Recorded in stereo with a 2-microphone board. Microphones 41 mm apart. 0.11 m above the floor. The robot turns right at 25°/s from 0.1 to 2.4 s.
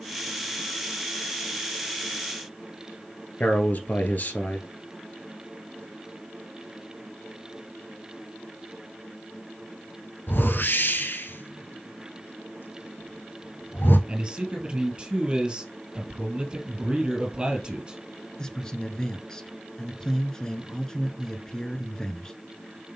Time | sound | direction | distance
3.4 | a man speaking | 45° left (ahead or behind) | 1.7 m
10.3 | a whoosh | 50° left (ahead or behind) | 1.0 m
14.1 | a man speaking | 20° right (ahead or behind) | 2.5 m
18.4 | a man speaking | 15° left (ahead or behind) | 1.2 m